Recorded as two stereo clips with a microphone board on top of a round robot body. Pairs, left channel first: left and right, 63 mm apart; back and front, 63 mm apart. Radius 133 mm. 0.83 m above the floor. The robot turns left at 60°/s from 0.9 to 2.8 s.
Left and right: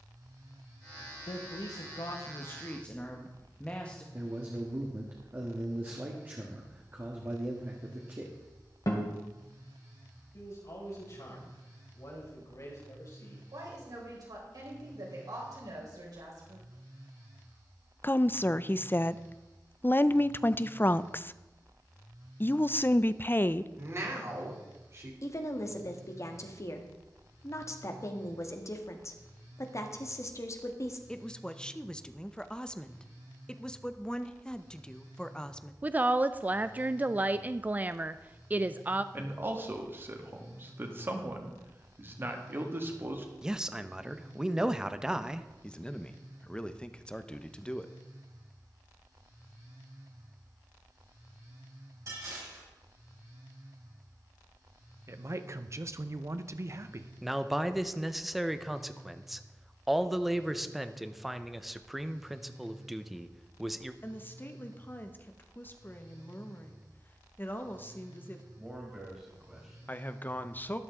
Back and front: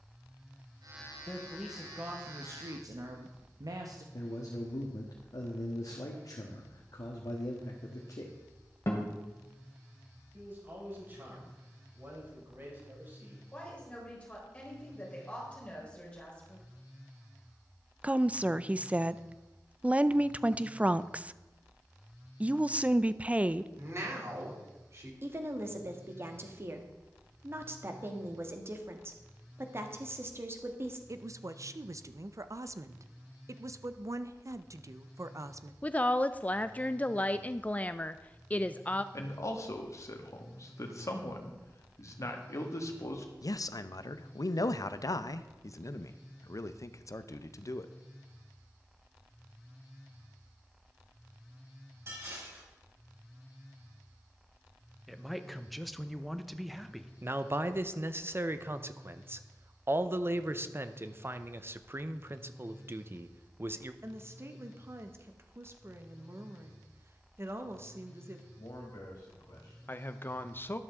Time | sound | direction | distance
1.3 | a man speaking | 110° left | 1.0 m
4.1 | a man speaking | 150° right | 1.4 m
8.9 | a guitar | 125° left | 2 m
10.3 | a man speaking | 55° left | 4.5 m
13.5 | a woman speaking | 110° right | 4 m
18.0 | a woman speaking | 55° left | 0.5 m
23.8 | a man speaking | 45° right | 3 m
25.2 | a woman speaking | 50° left | 1.4 m
31.1 | a woman speaking | 15° left | 0.8 m
35.8 | a woman speaking | 130° right | 0.5 m
39.1 | a man speaking | 145° right | 1.7 m
43.4 | a man speaking | 170° right | 0.7 m
45.6 | a man speaking | 165° left | 0.7 m
52.1 | dishes clattering | 50° right | 4.5 m
55.1 | a man speaking | 90° right | 1.0 m
57.2 | a man speaking | straight ahead | 0.9 m
64.0 | a woman speaking | 40° left | 1.4 m
68.6 | a man speaking | 170° right | 2.5 m
69.9 | a man speaking | 140° left | 0.9 m